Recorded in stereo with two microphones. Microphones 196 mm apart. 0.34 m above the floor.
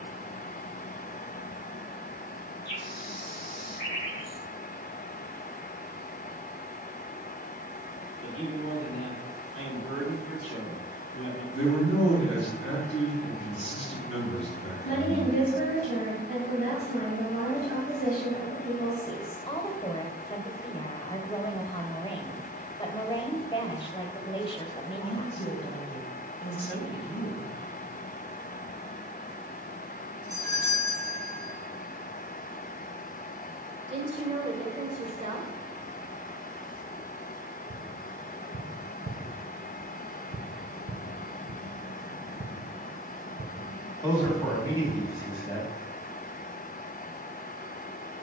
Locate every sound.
2.6 s a bird: 55° left (ahead or behind), 3.5 m
8.2 s a man speaking: 35° left (ahead or behind), 3.5 m
11.5 s a man speaking: 30° left (ahead or behind), 3.5 m
14.8 s a woman speaking: 45° left (ahead or behind), 2.0 m
19.5 s a woman speaking: 25° left (ahead or behind), 1.1 m
25.0 s a woman speaking: 25° left (ahead or behind), 1.8 m
30.3 s a doorbell: 15° left (ahead or behind), 2 m
33.9 s a woman speaking: 30° right (ahead or behind), 1.3 m
37.7 s tapping: 65° right (ahead or behind), 1.0 m
44.0 s a man speaking: 15° left (ahead or behind), 3 m